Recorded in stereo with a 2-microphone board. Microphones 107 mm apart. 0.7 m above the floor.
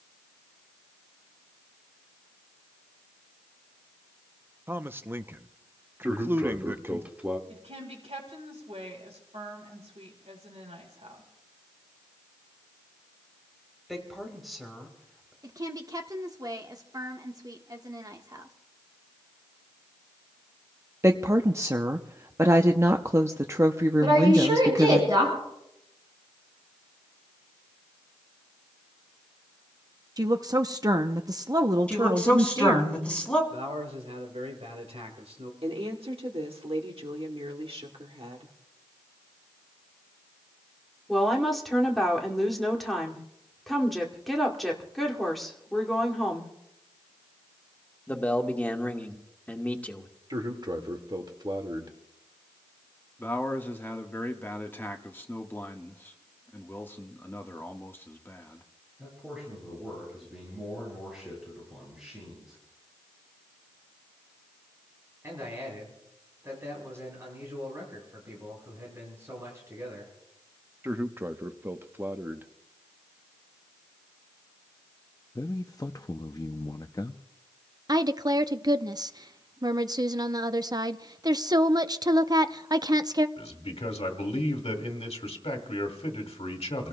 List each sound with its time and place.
4.7 s a man speaking: 20° right (ahead or behind), 0.6 m
6.0 s a man speaking: 15° right (ahead or behind), 1.7 m
7.5 s a woman speaking: 80° right, 4 m
13.9 s a woman speaking: centre (ahead or behind), 3.5 m
15.4 s a woman speaking: 35° right (ahead or behind), 1.3 m
21.0 s a woman speaking: 25° right (ahead or behind), 0.6 m
24.0 s a woman speaking: 40° right (ahead or behind), 6.5 m
30.2 s a woman speaking: 35° right (ahead or behind), 0.6 m
31.9 s a woman speaking: 10° left (ahead or behind), 5 m
33.5 s a man speaking: 75° right (ahead or behind), 3 m
35.6 s a woman speaking: 65° right (ahead or behind), 2 m
41.1 s a woman speaking: centre (ahead or behind), 2 m
48.1 s a man speaking: 15° left (ahead or behind), 1.4 m
50.3 s a man speaking: 40° right (ahead or behind), 1.4 m
53.2 s a man speaking: 20° left (ahead or behind), 1.3 m
59.0 s a man speaking: 5° right (ahead or behind), 8.5 m
65.2 s a man speaking: 25° right (ahead or behind), 8.5 m
70.8 s a man speaking: 20° right (ahead or behind), 0.8 m
75.3 s a man speaking: 35° left (ahead or behind), 0.5 m
77.9 s a woman speaking: 40° right (ahead or behind), 0.6 m
83.4 s a man speaking: 75° left (ahead or behind), 2.0 m